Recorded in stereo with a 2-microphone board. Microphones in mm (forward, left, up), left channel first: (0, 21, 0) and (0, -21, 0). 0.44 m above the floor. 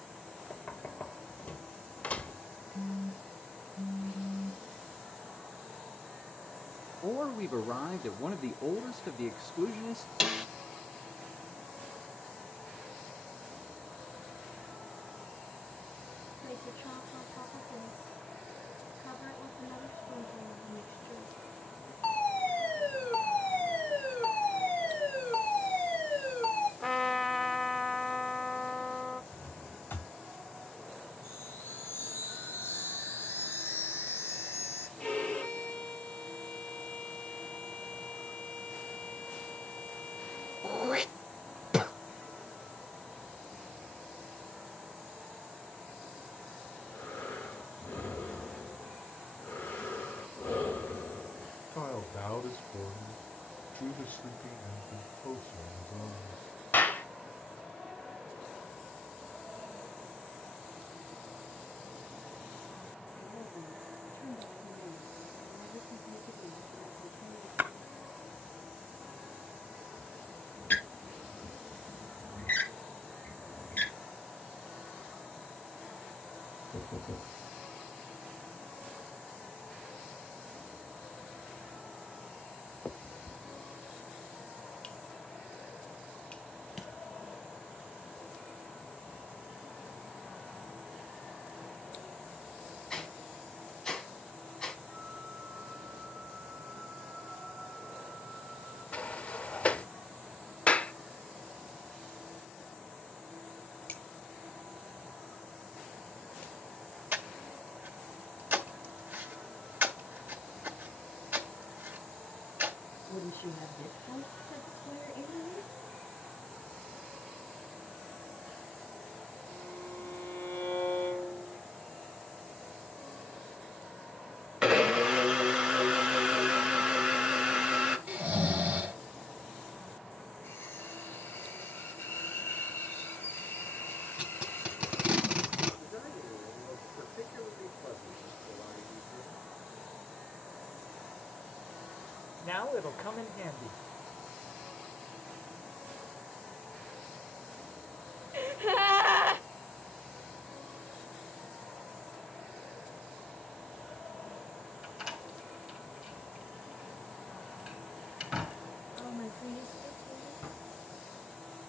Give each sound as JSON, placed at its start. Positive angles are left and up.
{"t": 0.5, "sound": "knocking", "side_deg": 35, "distance_m": 0.8}
{"t": 2.7, "sound": "a phone buzzing", "side_deg": 35, "distance_m": 6.0}
{"t": 7.0, "sound": "a man speaking", "side_deg": 0, "distance_m": 0.7}
{"t": 10.2, "sound": "a snare drum", "side_deg": -10, "distance_m": 1.9}
{"t": 16.4, "sound": "a woman speaking", "side_deg": 65, "distance_m": 6.0}
{"t": 22.0, "sound": "a fire alarm", "side_deg": 35, "distance_m": 5.0}
{"t": 26.8, "sound": "a trumpet", "side_deg": 5, "distance_m": 0.8}
{"t": 29.3, "sound": "a drawer", "side_deg": 60, "distance_m": 2.0}
{"t": 31.2, "sound": "a chime", "side_deg": 70, "distance_m": 6.5}
{"t": 35.0, "sound": "a violin", "side_deg": 30, "distance_m": 4.5}
{"t": 40.6, "sound": "throat clearing", "side_deg": -15, "distance_m": 0.7}
{"t": 46.6, "sound": "breathing", "side_deg": 50, "distance_m": 7.0}
{"t": 51.7, "sound": "a man speaking", "side_deg": 45, "distance_m": 1.3}
{"t": 56.7, "sound": "a clap", "side_deg": 55, "distance_m": 1.8}
{"t": 63.2, "sound": "a woman speaking", "side_deg": 65, "distance_m": 7.0}
{"t": 67.6, "sound": "a splash", "side_deg": -55, "distance_m": 1.0}
{"t": 70.0, "sound": "a squeak", "side_deg": 50, "distance_m": 6.5}
{"t": 76.7, "sound": "knocking", "side_deg": 50, "distance_m": 5.5}
{"t": 82.8, "sound": "a finger snap", "side_deg": 25, "distance_m": 0.6}
{"t": 86.8, "sound": "a dropped coin", "side_deg": 0, "distance_m": 2.0}
{"t": 92.9, "sound": "a whoosh", "side_deg": 15, "distance_m": 2.0}
{"t": 94.9, "sound": "a flute", "side_deg": 55, "distance_m": 8.5}
{"t": 98.9, "sound": "a sliding door", "side_deg": 35, "distance_m": 0.7}
{"t": 100.7, "sound": "a clap", "side_deg": 30, "distance_m": 0.6}
{"t": 103.9, "sound": "a finger snap", "side_deg": 35, "distance_m": 6.0}
{"t": 107.1, "sound": "breathing", "side_deg": -50, "distance_m": 2.0}
{"t": 113.1, "sound": "a woman speaking", "side_deg": 70, "distance_m": 4.0}
{"t": 119.5, "sound": "a violin", "side_deg": 55, "distance_m": 7.5}
{"t": 124.6, "sound": "a blender", "side_deg": -20, "distance_m": 2.0}
{"t": 128.1, "sound": "snoring", "side_deg": -40, "distance_m": 2.5}
{"t": 130.4, "sound": "cutlery clinking", "side_deg": 65, "distance_m": 4.5}
{"t": 134.2, "sound": "tape being pulled", "side_deg": -30, "distance_m": 2.5}
{"t": 135.8, "sound": "a man speaking", "side_deg": 45, "distance_m": 7.0}
{"t": 142.4, "sound": "a man speaking", "side_deg": 50, "distance_m": 1.1}
{"t": 148.3, "sound": "a gasp", "side_deg": -60, "distance_m": 0.6}
{"t": 154.8, "sound": "a door slam", "side_deg": -15, "distance_m": 3.5}
{"t": 159.0, "sound": "a woman speaking", "side_deg": 60, "distance_m": 5.5}
{"t": 160.4, "sound": "a thud", "side_deg": 60, "distance_m": 7.5}